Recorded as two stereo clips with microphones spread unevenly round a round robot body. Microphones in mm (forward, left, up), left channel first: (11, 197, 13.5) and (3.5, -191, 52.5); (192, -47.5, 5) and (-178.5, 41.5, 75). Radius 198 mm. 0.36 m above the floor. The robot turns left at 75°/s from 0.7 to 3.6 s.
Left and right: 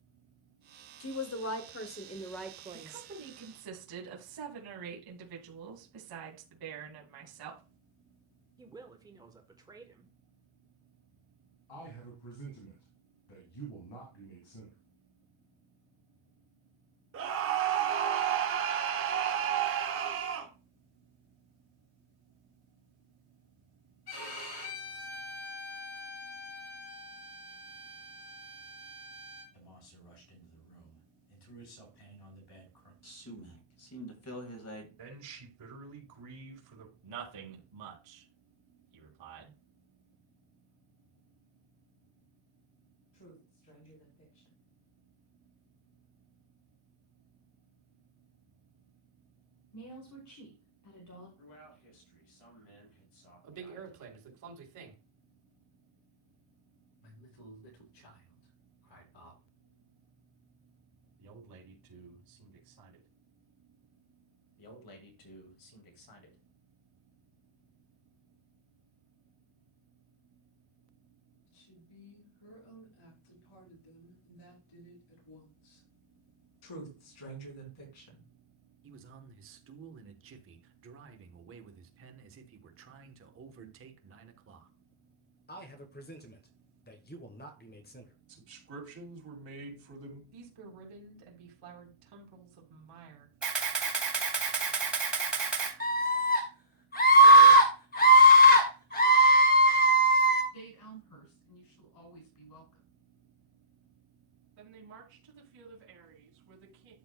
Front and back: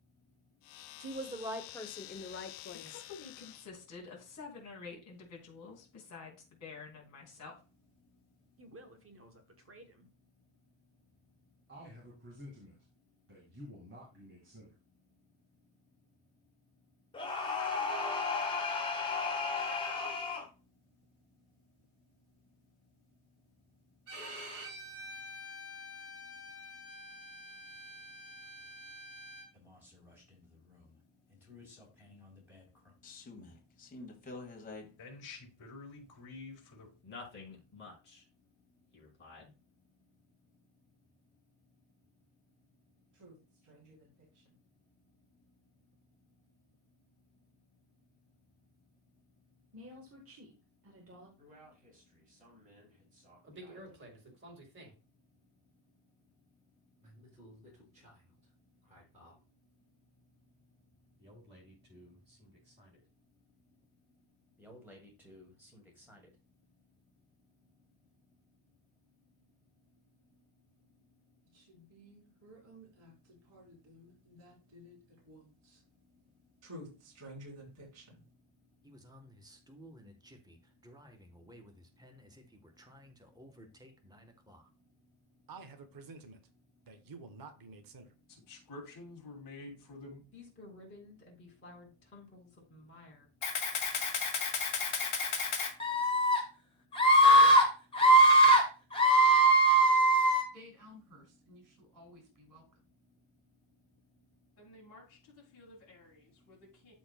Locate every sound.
1.0 s a woman speaking: 110° left, 1.0 m; by 3.1 s 45° right, 1.0 m
2.7 s a woman speaking: 5° left, 3 m; by 7.6 s 60° right, 3 m
8.6 s a woman speaking: 170° right, 1.2 m
11.7 s a man speaking: 100° left, 2.5 m
17.1 s a scream: 60° right, 1.1 m
24.1 s a violin: 110° left, 3.5 m
29.5 s a man speaking: 75° left, 3.5 m
33.0 s a man speaking: 45° left, 2 m
35.0 s a man speaking: 55° right, 4.5 m
37.0 s a man speaking: 75° right, 3.5 m
43.1 s a woman speaking: 120° left, 3 m
49.7 s a woman speaking: 110° left, 1.5 m
51.4 s a man speaking: 95° left, 6 m
53.4 s a man speaking: 130° right, 2.5 m
57.0 s a man speaking: 90° left, 6 m
61.2 s a man speaking: 115° right, 3.5 m
64.6 s a man speaking: 75° left, 2 m
71.5 s a woman speaking: 115° left, 5 m
76.6 s a woman speaking: 115° left, 4 m
78.8 s a man speaking: 105° right, 1.2 m
85.5 s a man speaking: 140° left, 1.3 m
88.3 s a man speaking: 35° right, 3 m
90.3 s a woman speaking: 70° right, 3.5 m
93.4 s a camera shutter: straight ahead, 2.5 m
95.8 s a scream: 45° left, 1.7 m
100.5 s a woman speaking: 125° left, 5.5 m
104.6 s a woman speaking: 60° right, 3.5 m